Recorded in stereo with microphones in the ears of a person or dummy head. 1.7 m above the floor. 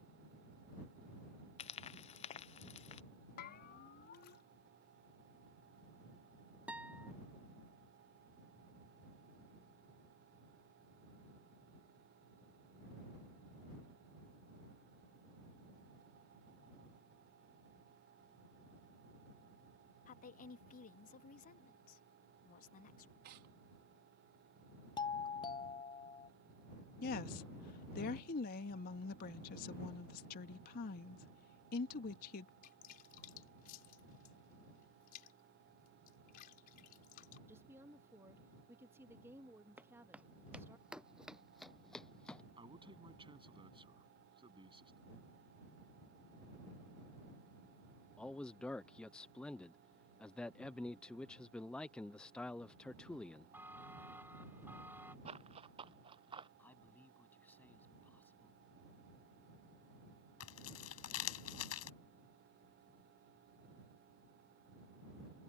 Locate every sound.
1.6 s frying: 35° left (ahead or behind)
3.4 s a bell: 55° left (ahead or behind)
6.7 s a guitar: 5° right (ahead or behind)
20.1 s a woman speaking: 45° left (ahead or behind)
23.2 s tearing paper: 55° right (ahead or behind)
25.0 s a doorbell: 25° left (ahead or behind)
27.0 s a woman speaking: 55° left (ahead or behind)
32.6 s dripping: 50° left (ahead or behind)
37.5 s a woman speaking: 15° right (ahead or behind)
39.8 s footsteps: 10° right (ahead or behind); by 42.4 s 5° left (ahead or behind)
42.6 s a man speaking: 25° right (ahead or behind)
48.2 s a man speaking: 5° left (ahead or behind)
53.5 s a buzzer: 10° right (ahead or behind)
55.2 s running footsteps: 35° right (ahead or behind); by 56.5 s 30° right (ahead or behind)
56.6 s a man speaking: 10° left (ahead or behind)
60.4 s tearing paper: 90° left